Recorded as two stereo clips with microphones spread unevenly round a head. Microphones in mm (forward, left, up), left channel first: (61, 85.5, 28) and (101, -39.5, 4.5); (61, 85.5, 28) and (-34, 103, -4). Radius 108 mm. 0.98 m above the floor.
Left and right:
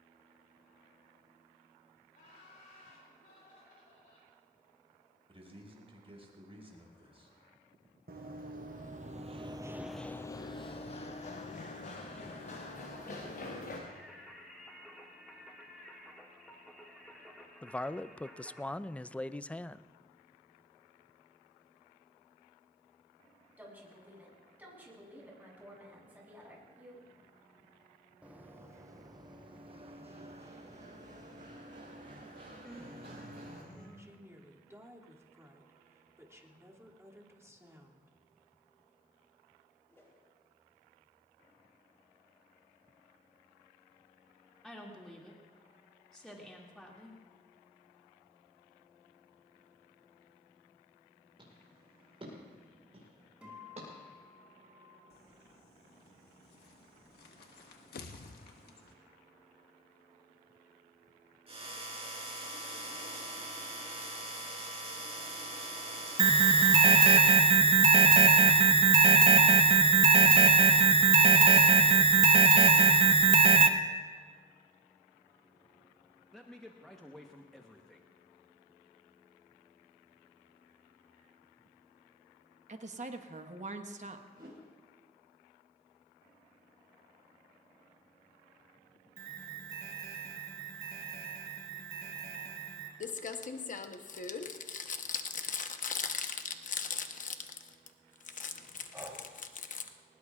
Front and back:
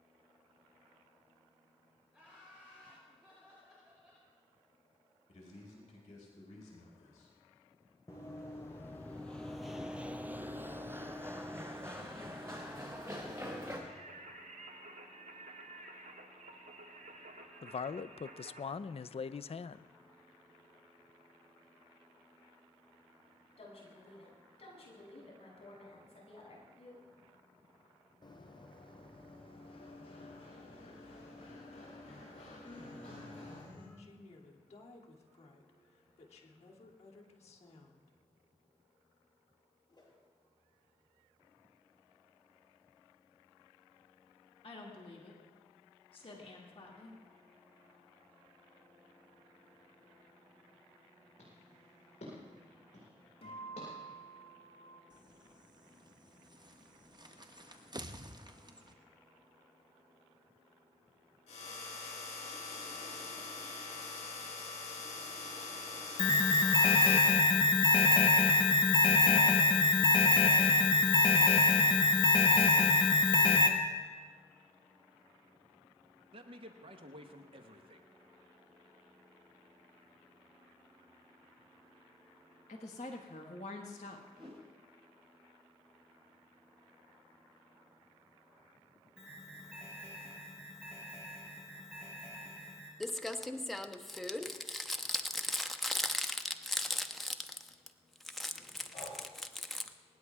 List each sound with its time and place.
2.1 s laughter: 85° left, 5 m
5.3 s a man speaking: 25° right, 5 m
8.1 s running footsteps: 70° right, 2 m; by 13.8 s 100° left, 5 m
13.9 s singing: 165° right, 0.9 m
17.6 s a man speaking: 20° left, 0.5 m
23.6 s a woman speaking: 5° left, 8.5 m
28.2 s running footsteps: 15° left, 2.5 m; by 33.6 s 55° right, 5.5 m
32.6 s a piano: 25° left, 6 m
34.0 s a woman speaking: straight ahead, 2.5 m
39.9 s a whoosh: 35° left, 5.5 m
44.6 s a woman speaking: 20° left, 2.5 m
51.4 s footsteps: 15° right, 8.5 m; by 53.9 s 35° right, 9 m
53.4 s a guitar: 10° left, 8.5 m
55.1 s crumpling: 130° left, 1.6 m
57.9 s a pop: 115° left, 0.6 m
61.5 s a drill: 25° right, 7 m
66.2 s an alarm: 70° right, 0.9 m
76.3 s a man speaking: 160° right, 0.9 m
82.7 s a woman speaking: 55° right, 1.2 m
84.3 s a whoosh: 120° right, 3.5 m
89.2 s an alarm: 105° right, 1.4 m
93.0 s crumpling: 80° left, 0.9 m
98.9 s breathing: straight ahead, 3.5 m